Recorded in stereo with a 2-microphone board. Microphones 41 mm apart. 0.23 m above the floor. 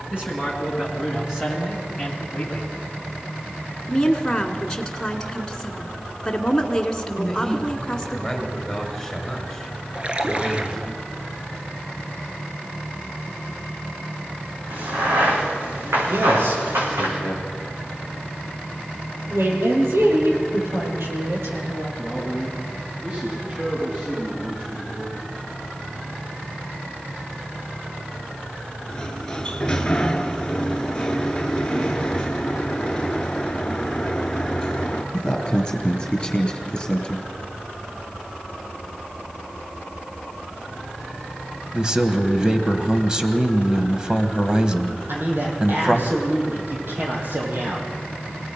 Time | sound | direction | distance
0.1 | a man speaking | 20° right (ahead or behind) | 3.5 m
3.9 | a woman speaking | 10° left (ahead or behind) | 2 m
7.2 | a man speaking | centre (ahead or behind) | 4 m
9.9 | a splash | 25° right (ahead or behind) | 1.3 m
14.7 | a crack | 75° right (ahead or behind) | 7.5 m
16.1 | a man speaking | 75° right (ahead or behind) | 6.5 m
19.3 | a woman speaking | 80° right | 6 m
22.0 | a man speaking | 30° right (ahead or behind) | 9 m
28.9 | a sliding door | 15° left (ahead or behind) | 1.5 m
35.1 | a man speaking | 15° left (ahead or behind) | 3.5 m
41.7 | a man speaking | 20° right (ahead or behind) | 1.4 m
45.1 | a man speaking | 60° right (ahead or behind) | 6.5 m